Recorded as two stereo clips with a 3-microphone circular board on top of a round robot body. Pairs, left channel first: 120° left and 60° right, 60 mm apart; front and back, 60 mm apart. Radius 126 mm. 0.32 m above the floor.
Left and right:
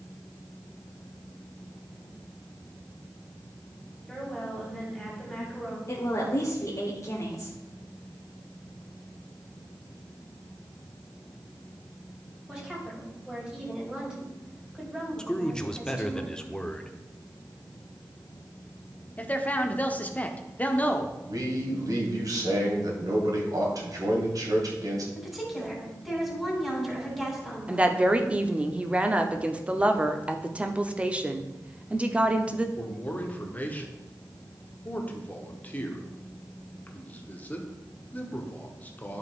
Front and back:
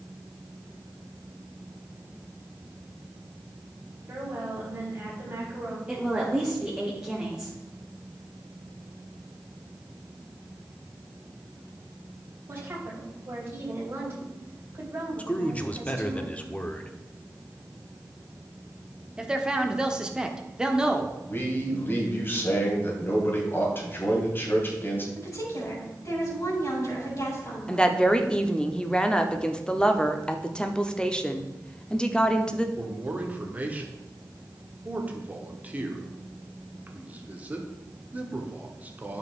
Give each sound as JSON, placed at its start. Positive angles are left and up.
{"t": 4.1, "sound": "a woman speaking", "azimuth_deg": -155, "distance_m": 2.0}
{"t": 5.9, "sound": "a woman speaking", "azimuth_deg": 105, "distance_m": 1.8}
{"t": 12.5, "sound": "a woman speaking", "azimuth_deg": -135, "distance_m": 3.0}
{"t": 15.2, "sound": "a man speaking", "azimuth_deg": 50, "distance_m": 1.0}
{"t": 19.2, "sound": "a man speaking", "azimuth_deg": 120, "distance_m": 1.0}
{"t": 21.3, "sound": "a man speaking", "azimuth_deg": -55, "distance_m": 2.5}
{"t": 25.1, "sound": "a woman speaking", "azimuth_deg": 30, "distance_m": 4.0}
{"t": 27.7, "sound": "a woman speaking", "azimuth_deg": -45, "distance_m": 0.9}
{"t": 32.8, "sound": "a man speaking", "azimuth_deg": 150, "distance_m": 1.4}